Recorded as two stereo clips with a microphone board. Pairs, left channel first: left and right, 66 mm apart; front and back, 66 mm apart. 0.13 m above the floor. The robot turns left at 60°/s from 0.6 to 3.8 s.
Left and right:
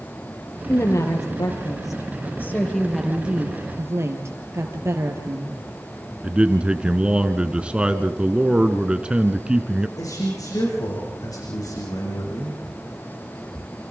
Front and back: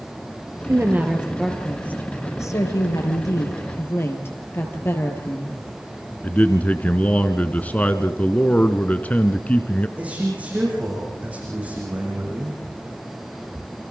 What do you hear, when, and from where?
0.7 s a woman speaking: 140° left, 4 m; by 5.6 s 50° right, 4 m
6.2 s a man speaking: 35° right, 1.1 m
10.0 s a man speaking: 115° left, 7 m